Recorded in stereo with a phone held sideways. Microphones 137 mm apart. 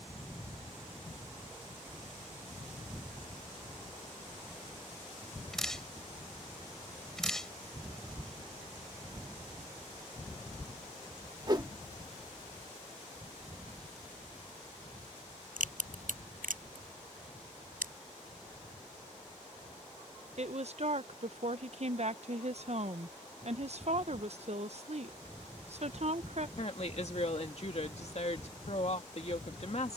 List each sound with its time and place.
5.5 s dripping: 5° left (ahead or behind)
11.5 s a whoosh: 30° right (ahead or behind)
15.6 s a crack: 85° right
20.4 s a woman speaking: 55° right (ahead or behind)
26.6 s a woman speaking: 50° left (ahead or behind)